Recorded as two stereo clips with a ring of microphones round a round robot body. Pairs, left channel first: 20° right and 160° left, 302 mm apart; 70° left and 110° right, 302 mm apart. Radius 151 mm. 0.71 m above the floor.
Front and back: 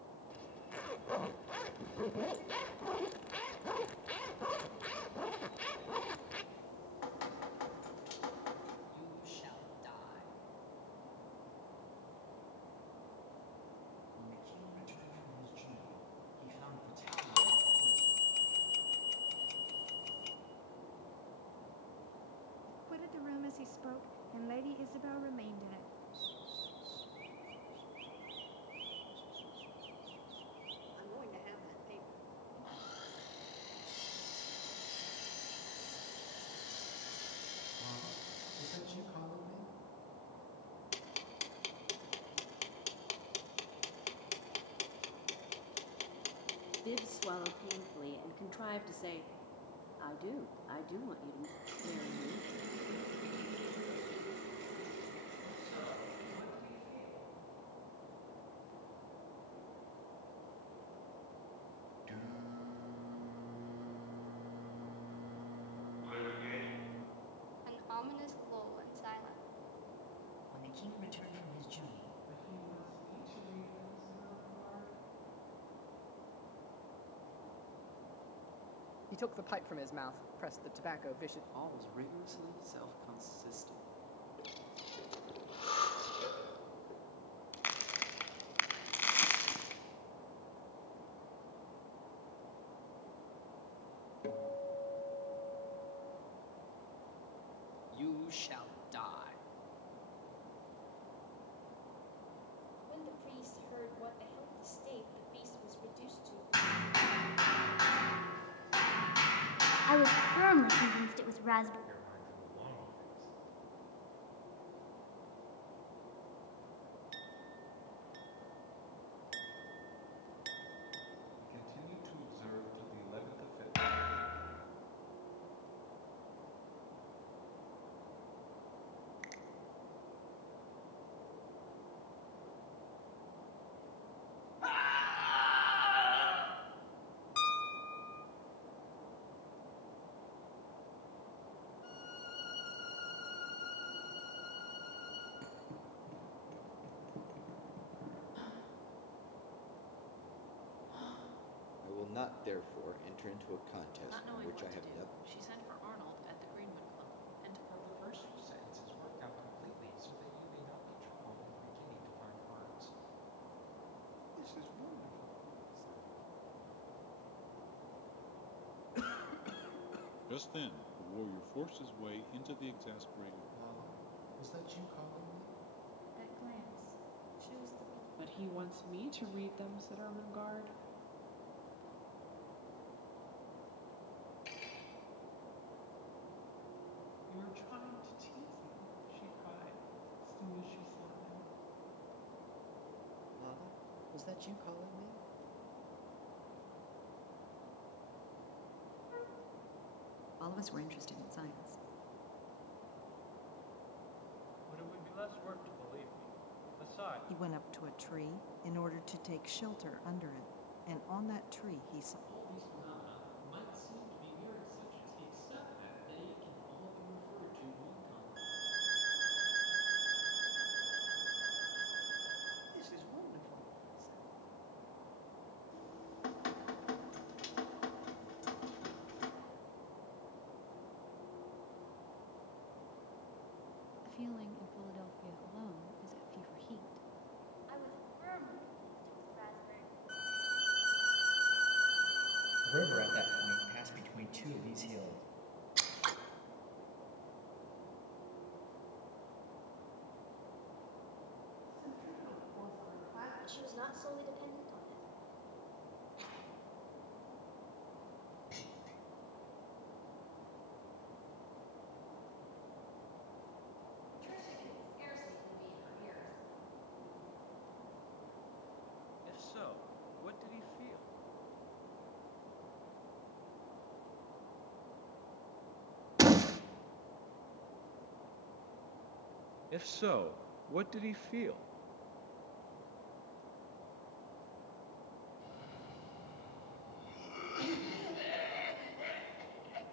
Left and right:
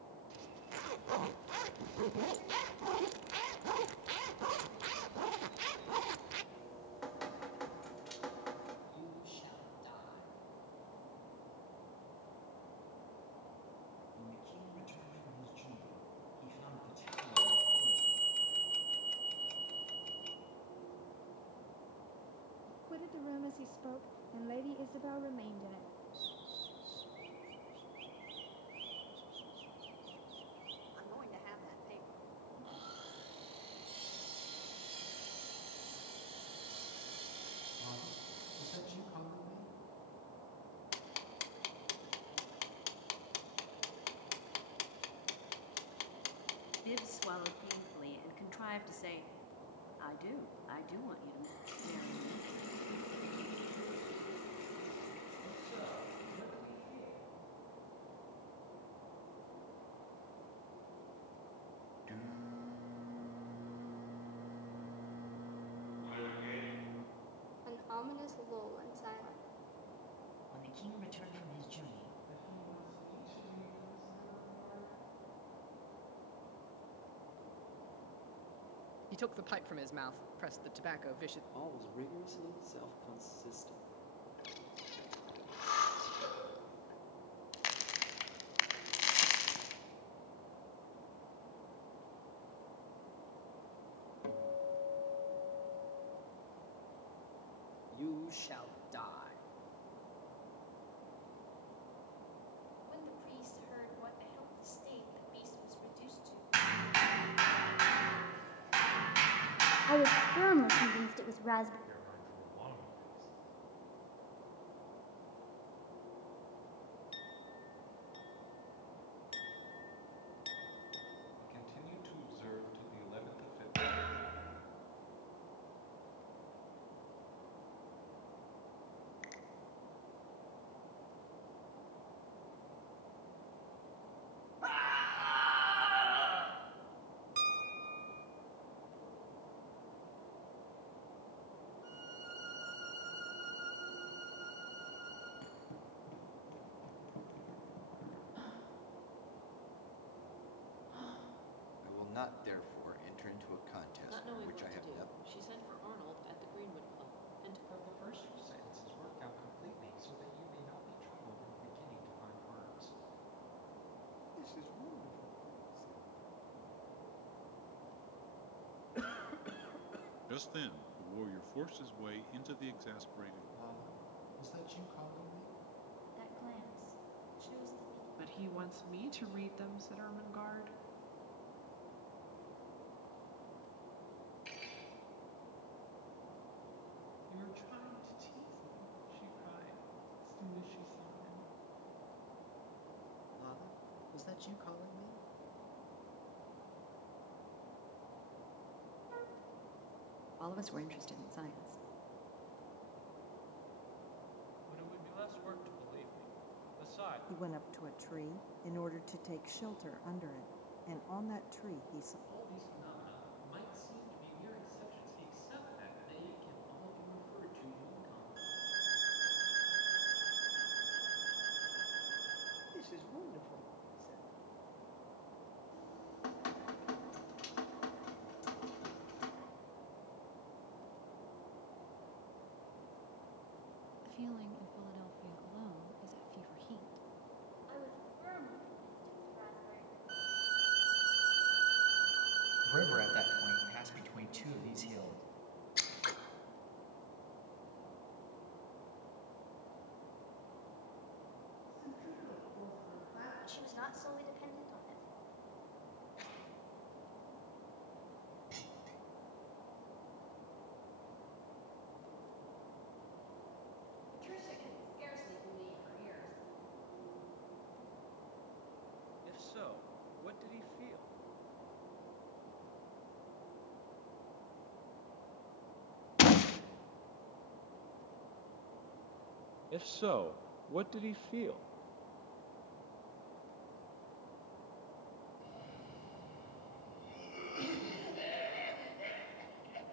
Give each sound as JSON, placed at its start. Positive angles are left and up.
{"t": 0.3, "sound": "a zipper", "azimuth_deg": -105, "distance_m": 0.6}
{"t": 6.5, "sound": "dripping", "azimuth_deg": -20, "distance_m": 3.0}
{"t": 8.9, "sound": "a man speaking", "azimuth_deg": -5, "distance_m": 4.5}
{"t": 14.2, "sound": "a man speaking", "azimuth_deg": 140, "distance_m": 7.5}
{"t": 17.1, "sound": "a chime", "azimuth_deg": -20, "distance_m": 0.9}
{"t": 22.7, "sound": "a woman speaking", "azimuth_deg": 175, "distance_m": 0.7}
{"t": 26.1, "sound": "a bird", "azimuth_deg": -160, "distance_m": 1.7}
{"t": 30.9, "sound": "a woman speaking", "azimuth_deg": -135, "distance_m": 2.0}
{"t": 32.5, "sound": "sawing", "azimuth_deg": -40, "distance_m": 2.5}
{"t": 37.8, "sound": "a man speaking", "azimuth_deg": 25, "distance_m": 6.0}
{"t": 40.9, "sound": "ticking", "azimuth_deg": 45, "distance_m": 1.2}
{"t": 46.9, "sound": "a woman speaking", "azimuth_deg": 50, "distance_m": 1.3}
{"t": 51.4, "sound": "a running tap", "azimuth_deg": 105, "distance_m": 3.0}
{"t": 55.4, "sound": "a man speaking", "azimuth_deg": 130, "distance_m": 8.0}
{"t": 62.1, "sound": "singing", "azimuth_deg": 165, "distance_m": 3.5}
{"t": 66.0, "sound": "a man speaking", "azimuth_deg": 70, "distance_m": 8.0}
{"t": 67.7, "sound": "a woman speaking", "azimuth_deg": 170, "distance_m": 2.0}
{"t": 70.5, "sound": "a man speaking", "azimuth_deg": -20, "distance_m": 4.0}
{"t": 72.3, "sound": "a woman speaking", "azimuth_deg": 65, "distance_m": 9.5}
{"t": 79.1, "sound": "a man speaking", "azimuth_deg": -100, "distance_m": 0.6}
{"t": 81.5, "sound": "a man speaking", "azimuth_deg": 135, "distance_m": 1.7}
{"t": 84.4, "sound": "breathing", "azimuth_deg": 50, "distance_m": 1.9}
{"t": 86.2, "sound": "a cowbell", "azimuth_deg": -40, "distance_m": 6.5}
{"t": 87.5, "sound": "a crack", "azimuth_deg": 60, "distance_m": 1.5}
{"t": 94.2, "sound": "a guitar", "azimuth_deg": 35, "distance_m": 2.0}
{"t": 97.9, "sound": "a man speaking", "azimuth_deg": -10, "distance_m": 1.4}
{"t": 102.9, "sound": "a woman speaking", "azimuth_deg": 50, "distance_m": 3.0}
{"t": 106.5, "sound": "hammering", "azimuth_deg": -100, "distance_m": 4.0}
{"t": 109.9, "sound": "a woman speaking", "azimuth_deg": -10, "distance_m": 1.4}
{"t": 111.9, "sound": "a man speaking", "azimuth_deg": -150, "distance_m": 3.5}
{"t": 117.1, "sound": "a clink", "azimuth_deg": 140, "distance_m": 1.6}
{"t": 121.4, "sound": "a man speaking", "azimuth_deg": 80, "distance_m": 4.5}
{"t": 123.8, "sound": "a thud", "azimuth_deg": -50, "distance_m": 1.8}
{"t": 129.2, "sound": "a finger snap", "azimuth_deg": 110, "distance_m": 1.1}
{"t": 134.6, "sound": "a scream", "azimuth_deg": -30, "distance_m": 7.0}
{"t": 137.4, "sound": "a piano", "azimuth_deg": -45, "distance_m": 1.4}
{"t": 141.8, "sound": "a violin", "azimuth_deg": -30, "distance_m": 5.0}
{"t": 145.4, "sound": "a thud", "azimuth_deg": 95, "distance_m": 4.0}
{"t": 148.3, "sound": "a gasp", "azimuth_deg": -25, "distance_m": 5.5}
{"t": 151.8, "sound": "a man speaking", "azimuth_deg": 45, "distance_m": 1.5}
{"t": 154.1, "sound": "a woman speaking", "azimuth_deg": 175, "distance_m": 2.5}
{"t": 157.7, "sound": "a man speaking", "azimuth_deg": 160, "distance_m": 4.5}
{"t": 164.4, "sound": "a man speaking", "azimuth_deg": 130, "distance_m": 2.0}
{"t": 168.9, "sound": "a cough", "azimuth_deg": -15, "distance_m": 1.3}
{"t": 170.3, "sound": "a man speaking", "azimuth_deg": -90, "distance_m": 0.7}
{"t": 173.6, "sound": "a man speaking", "azimuth_deg": 105, "distance_m": 4.0}
{"t": 176.2, "sound": "a woman speaking", "azimuth_deg": -140, "distance_m": 4.0}
{"t": 178.2, "sound": "a woman speaking", "azimuth_deg": -135, "distance_m": 1.6}
{"t": 184.4, "sound": "cutlery clinking", "azimuth_deg": -20, "distance_m": 8.0}
{"t": 187.3, "sound": "a woman speaking", "azimuth_deg": -55, "distance_m": 6.0}
{"t": 193.4, "sound": "a man speaking", "azimuth_deg": 105, "distance_m": 1.3}
{"t": 199.1, "sound": "a flute", "azimuth_deg": -80, "distance_m": 3.0}
{"t": 200.4, "sound": "a woman speaking", "azimuth_deg": -25, "distance_m": 1.3}
{"t": 204.7, "sound": "a man speaking", "azimuth_deg": -110, "distance_m": 3.0}
{"t": 207.3, "sound": "a woman speaking", "azimuth_deg": -10, "distance_m": 0.7}
{"t": 212.3, "sound": "a man speaking", "azimuth_deg": 85, "distance_m": 8.0}
{"t": 218.4, "sound": "a violin", "azimuth_deg": -150, "distance_m": 4.0}
{"t": 222.7, "sound": "a man speaking", "azimuth_deg": 155, "distance_m": 2.0}
{"t": 225.7, "sound": "dripping", "azimuth_deg": 25, "distance_m": 1.9}
{"t": 234.1, "sound": "a woman speaking", "azimuth_deg": -110, "distance_m": 0.7}
{"t": 237.7, "sound": "a woman speaking", "azimuth_deg": 170, "distance_m": 4.5}
{"t": 240.1, "sound": "a violin", "azimuth_deg": -115, "distance_m": 2.5}
{"t": 242.7, "sound": "a man speaking", "azimuth_deg": -135, "distance_m": 4.0}
{"t": 245.8, "sound": "scissors", "azimuth_deg": 130, "distance_m": 1.1}
{"t": 251.7, "sound": "a woman speaking", "azimuth_deg": 125, "distance_m": 5.5}
{"t": 253.4, "sound": "a woman speaking", "azimuth_deg": 85, "distance_m": 3.0}
{"t": 256.2, "sound": "a rattle", "azimuth_deg": 85, "distance_m": 6.0}
{"t": 258.5, "sound": "a clunk", "azimuth_deg": -80, "distance_m": 1.4}
{"t": 264.1, "sound": "a woman speaking", "azimuth_deg": -10, "distance_m": 8.5}
{"t": 269.2, "sound": "a man speaking", "azimuth_deg": -65, "distance_m": 1.1}
{"t": 276.2, "sound": "a door slam", "azimuth_deg": 80, "distance_m": 0.7}
{"t": 279.7, "sound": "a man speaking", "azimuth_deg": -175, "distance_m": 0.6}
{"t": 285.4, "sound": "a cough", "azimuth_deg": 5, "distance_m": 5.0}